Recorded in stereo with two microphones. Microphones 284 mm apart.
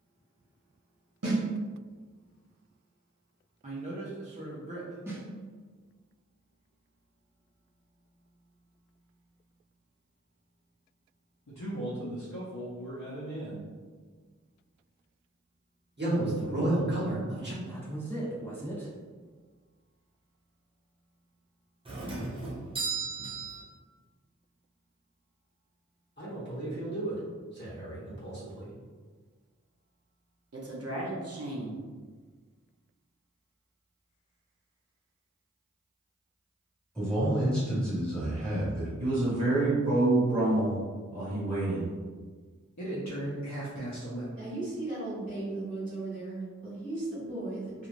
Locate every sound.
1.2 s a snare drum: 60° right (ahead or behind), 1.0 m
3.6 s a man speaking: 25° right (ahead or behind), 0.5 m
5.1 s a snare drum: 10° right (ahead or behind), 0.9 m
11.5 s a man speaking: 85° left, 0.6 m
16.0 s a man speaking: 35° right (ahead or behind), 1.1 m
17.6 s a man speaking: 10° left (ahead or behind), 0.9 m
21.9 s a doorbell: 20° right (ahead or behind), 0.6 m
26.2 s a man speaking: 35° left (ahead or behind), 1.1 m
30.5 s a man speaking: 55° right (ahead or behind), 0.6 m
37.0 s a man speaking: 5° left (ahead or behind), 1.5 m
39.0 s a man speaking: 60° right (ahead or behind), 1.1 m
42.8 s a man speaking: 65° left (ahead or behind), 0.7 m
44.4 s a woman speaking: 35° right (ahead or behind), 1.6 m